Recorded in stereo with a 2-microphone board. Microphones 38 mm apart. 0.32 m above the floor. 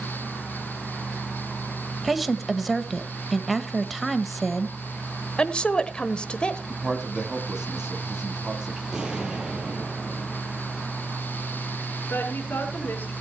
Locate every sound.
2.0 s a woman speaking: 5° right (ahead or behind), 1.2 m
5.4 s a woman speaking: 25° left (ahead or behind), 1.1 m
6.7 s a man speaking: 15° right (ahead or behind), 2.5 m
8.9 s an explosion: 20° right (ahead or behind), 3.5 m
12.1 s a woman speaking: 55° left (ahead or behind), 4.5 m